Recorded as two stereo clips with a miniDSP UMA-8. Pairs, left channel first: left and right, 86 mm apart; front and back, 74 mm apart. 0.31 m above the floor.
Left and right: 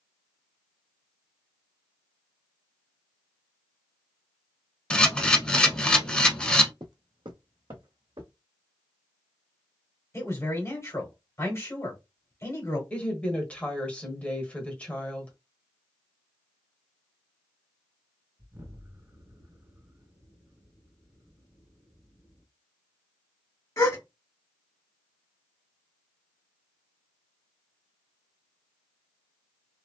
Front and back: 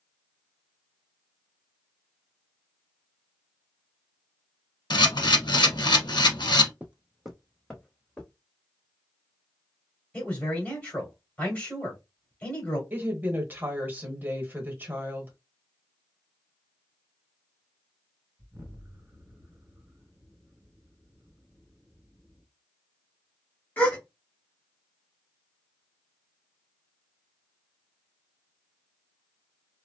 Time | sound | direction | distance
4.9 | a camera shutter | 10° left | 0.9 m
6.8 | footsteps | 110° right | 0.5 m
10.1 | a man speaking | 60° left | 1.7 m
12.9 | a woman speaking | 150° left | 1.1 m
18.4 | an explosion | 130° right | 1.7 m
23.8 | a gasp | 60° left | 1.0 m